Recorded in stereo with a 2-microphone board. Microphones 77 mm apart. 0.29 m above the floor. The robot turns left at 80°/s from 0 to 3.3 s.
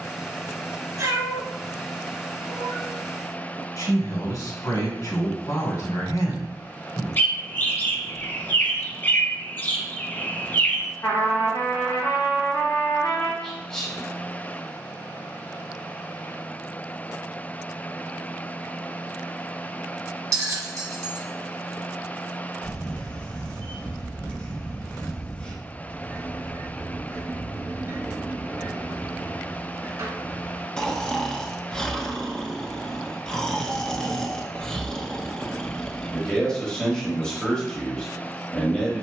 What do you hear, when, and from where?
1.0 s a cat meowing: 55° right (ahead or behind), 2.5 m; by 2.9 s 80° left, 2.5 m
3.8 s a man speaking: 50° left (ahead or behind), 2 m
7.2 s a bird: 30° left (ahead or behind), 0.7 m
11.0 s a trumpet: 55° left (ahead or behind), 2 m
13.4 s whispering: 5° left (ahead or behind), 1.7 m
20.3 s a bell: 50° right (ahead or behind), 1.2 m
22.6 s a camera shutter: 15° left (ahead or behind), 0.7 m
25.7 s a sliding door: 50° right (ahead or behind), 1.1 m
30.8 s snoring: 10° left (ahead or behind), 0.7 m
36.1 s a man speaking: 10° left (ahead or behind), 1.1 m